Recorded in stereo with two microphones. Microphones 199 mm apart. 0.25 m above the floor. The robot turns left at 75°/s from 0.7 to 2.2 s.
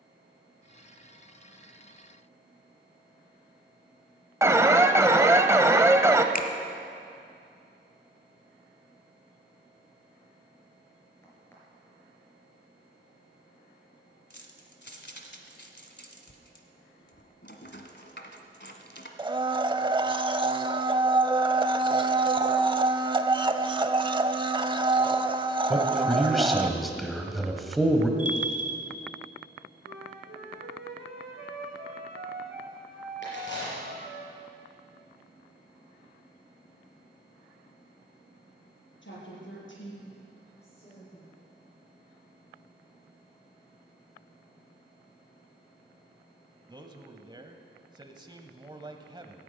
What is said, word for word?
What prettier sight is there than a full... Chapter thirteen. Those who were there said it seemed more like heaven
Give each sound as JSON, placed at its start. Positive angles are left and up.
{"t": 4.4, "sound": "an alarm", "side_deg": -15, "distance_m": 0.8}
{"t": 6.3, "sound": "a finger snap", "side_deg": 45, "distance_m": 1.1}
{"t": 11.2, "sound": "a crack", "side_deg": 10, "distance_m": 4.0}
{"t": 14.3, "sound": "keys jangling", "side_deg": 60, "distance_m": 1.3}
{"t": 19.2, "sound": "a blender", "side_deg": -25, "distance_m": 0.6}
{"t": 25.7, "sound": "a man speaking", "side_deg": 0, "distance_m": 1.5}
{"t": 28.2, "sound": "a bell", "side_deg": 70, "distance_m": 2.5}
{"t": 29.9, "sound": "a flute", "side_deg": -85, "distance_m": 4.0}
{"t": 33.2, "sound": "a crack", "side_deg": 70, "distance_m": 6.0}
{"t": 39.0, "sound": "a woman speaking", "side_deg": 75, "distance_m": 6.0}
{"t": 40.6, "sound": "a woman speaking", "side_deg": 30, "distance_m": 6.0}
{"t": 46.7, "sound": "a man speaking", "side_deg": -20, "distance_m": 1.2}